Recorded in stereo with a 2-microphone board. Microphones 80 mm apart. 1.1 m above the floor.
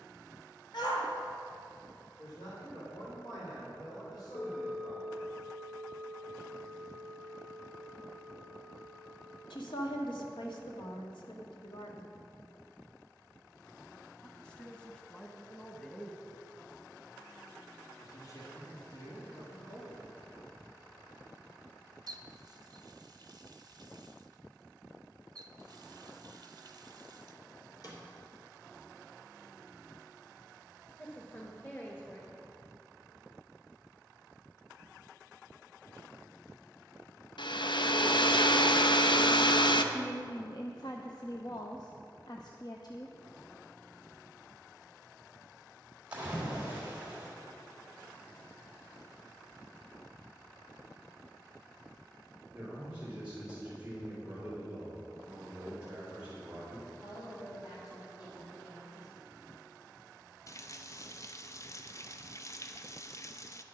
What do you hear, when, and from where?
0.7 s a shout: 75° left (ahead or behind), 3 m
2.2 s a man speaking: 60° left (ahead or behind), 3 m
4.3 s a bell: 25° left (ahead or behind), 2.5 m
9.5 s a woman speaking: 85° left, 1.8 m
14.2 s a man speaking: 10° left (ahead or behind), 1.4 m
18.0 s a man speaking: 50° left (ahead or behind), 2.5 m
22.1 s a running tap: 55° right (ahead or behind), 0.8 m
27.8 s a snare drum: 55° left (ahead or behind), 2.5 m
31.0 s a woman speaking: 25° left (ahead or behind), 1.3 m
37.4 s a hair dryer: 75° left (ahead or behind), 0.7 m
39.9 s a woman speaking: 60° left (ahead or behind), 0.8 m
46.1 s a splash: 15° right (ahead or behind), 4 m
52.5 s a man speaking: 15° right (ahead or behind), 4 m
56.9 s a woman speaking: 80° left, 3.5 m
60.5 s a running tap: 40° left (ahead or behind), 0.7 m